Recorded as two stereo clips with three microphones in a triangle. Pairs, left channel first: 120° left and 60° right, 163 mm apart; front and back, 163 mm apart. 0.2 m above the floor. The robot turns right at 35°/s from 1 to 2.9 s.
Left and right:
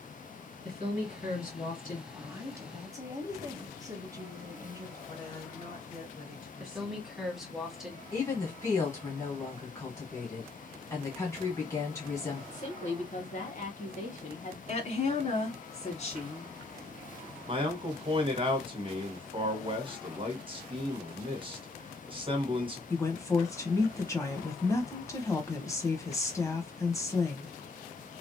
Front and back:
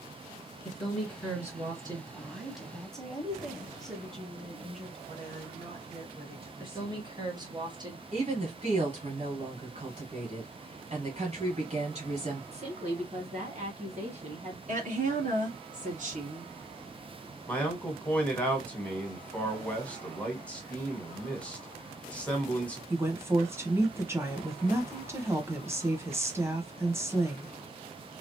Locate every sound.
0.7 s a woman speaking: 85° left, 2.5 m; by 2.0 s 125° left, 2.5 m
2.1 s a woman speaking: 110° right, 1.2 m; by 5.0 s 85° right, 1.2 m
5.1 s a woman speaking: 135° left, 2.5 m
6.6 s a woman speaking: 145° right, 1.6 m
8.1 s a woman speaking: 175° right, 1.7 m
12.5 s a woman speaking: 145° left, 2 m
14.7 s a woman speaking: 160° left, 1.9 m
17.5 s a man speaking: 75° right, 1.4 m
22.9 s a woman speaking: 145° left, 1.0 m